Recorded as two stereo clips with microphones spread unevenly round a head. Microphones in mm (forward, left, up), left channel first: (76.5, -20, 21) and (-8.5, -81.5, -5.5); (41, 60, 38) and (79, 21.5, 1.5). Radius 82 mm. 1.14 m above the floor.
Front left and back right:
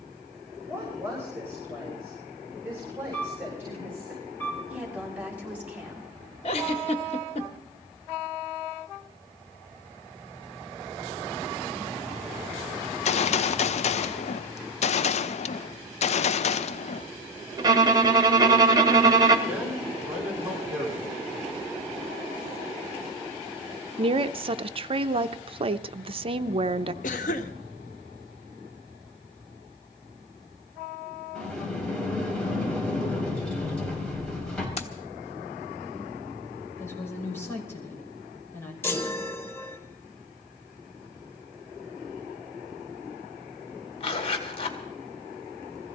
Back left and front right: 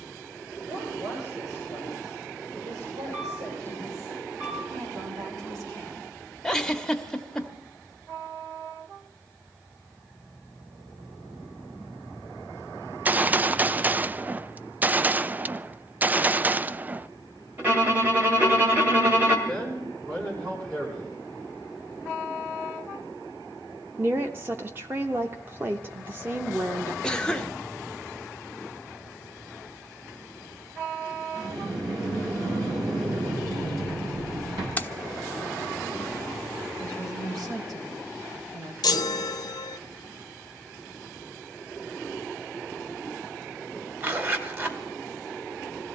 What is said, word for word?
What was this place? This place that he's had gone back to his camp. Near it sat a tray-like plate of the same ware and decoration. It was a new sight to me when I first saw it.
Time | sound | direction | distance
0.7 | a woman speaking | 75° right | 6 m
3.1 | a camera shutter | 35° right | 7.5 m
4.7 | a woman speaking | 65° right | 7 m
6.4 | a giggle | 70° left | 1.2 m
12.9 | a gunshot | 15° left | 0.5 m
17.6 | a violin | 100° right | 1.9 m
19.5 | a man speaking | 70° right | 8.5 m
24.0 | a woman speaking | 110° right | 0.7 m
27.0 | a cough | 55° left | 1.1 m
31.4 | a sliding door | 45° right | 6.5 m
34.8 | keys jangling | 85° left | 1.0 m
36.8 | a woman speaking | 30° right | 5.5 m
38.8 | a chime | 115° left | 0.7 m
44.0 | a zipper | 15° left | 2.5 m